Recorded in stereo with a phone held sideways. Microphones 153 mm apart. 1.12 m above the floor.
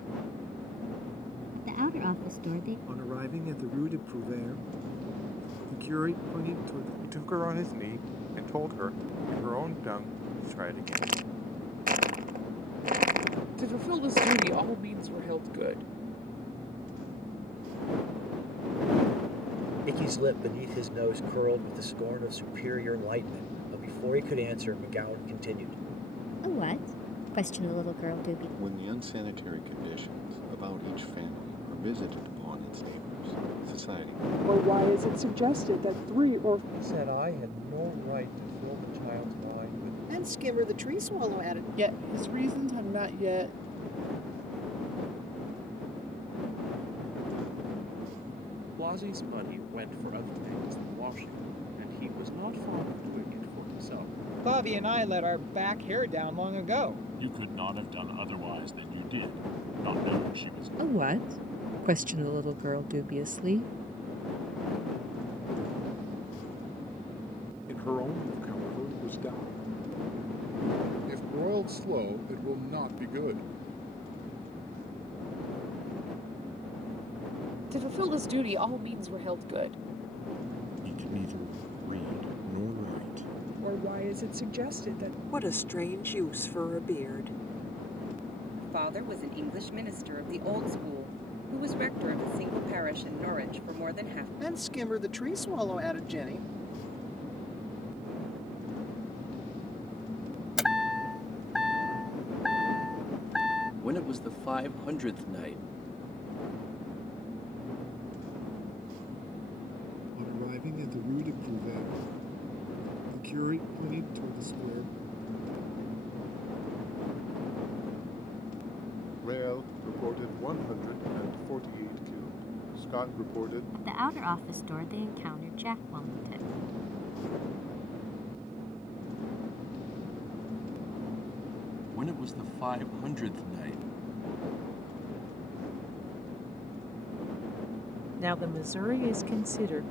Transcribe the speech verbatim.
At the outer office door, they... On arriving at the Rue de Prouvaire, the curate pointed toward the... He took her on his knee and told her, in her own tongue, to try it again. To fulfill this duty, all means were held good. Mickey's lip beneath his nose curled with the scorn of superior enlightenment, but before he could answer, McGowan continued. A what? Questioned the little girl dubiously. When the unsanitary conditions about each family are visited upon its neighbors, society... Or why is it suggested that three or... He said I had no right to fill the child's mind with... And Skimmer the tree swallow added. Yet his reasons have not yet... Blasé's money went for other things than washing, and he was not fond of doing it for himself. Bobby and I let our back hair down long ago. You could not have done otherwise than you did, not knowing she was... A what? Questioned the little girl dubiously. In her own look, however, it was down. If broiled slow, it will not be good. To fulfill this duty, all means were held good. He could neither read nor write. Or why is it suggested that... What a strange use for a beard. Father was an English minister of the old school, who was rector of a single parish in Norwich for more than half... And Skimmer the tree swallow, added Jenny. When it was the five hundredth night, arriving at the Rue de Prouvaire, the curate pointed toward the square. Rail reported one hundred forty-eight killed. Scott reported... At the outer office door, they encountered Jack Wilmington. When it was the five hundredth night. Now the Missouri is considered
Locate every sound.
1.6 s a woman speaking: 60° right (ahead or behind)
2.9 s a man speaking: 15° right (ahead or behind)
7.0 s a man speaking: 15° right (ahead or behind)
10.9 s a crack: 60° right (ahead or behind)
13.6 s a woman speaking: 70° right (ahead or behind)
19.9 s a man speaking: 80° right
26.4 s a woman speaking: 50° left (ahead or behind)
28.6 s a man speaking: 35° right (ahead or behind)
34.5 s a woman speaking: 35° right (ahead or behind)
36.7 s a man speaking: 80° right
40.1 s a man speaking: 60° right (ahead or behind)
41.8 s a woman speaking: 50° right (ahead or behind)
48.8 s a woman speaking: 70° right (ahead or behind)
54.4 s a woman speaking: 45° right (ahead or behind)
57.2 s a man speaking: 35° right (ahead or behind)
60.8 s a woman speaking: 55° right (ahead or behind)
67.7 s a man speaking: 10° left (ahead or behind)
71.1 s a man speaking: 75° right (ahead or behind)
77.7 s a woman speaking: 40° right (ahead or behind)
80.8 s a man speaking: 50° right (ahead or behind)
83.6 s a woman speaking: 70° right (ahead or behind)
85.3 s a woman speaking: 15° left (ahead or behind)
88.6 s a woman speaking: 70° right (ahead or behind)
94.4 s a man speaking: centre (ahead or behind)
100.6 s a chime: 5° right (ahead or behind)
103.8 s a man speaking: 5° left (ahead or behind)
110.2 s a man speaking: 60° right (ahead or behind)
119.2 s a man speaking: 25° left (ahead or behind)
123.7 s a woman speaking: 10° right (ahead or behind)
131.9 s a man speaking: 5° right (ahead or behind)
138.2 s a woman speaking: 15° right (ahead or behind)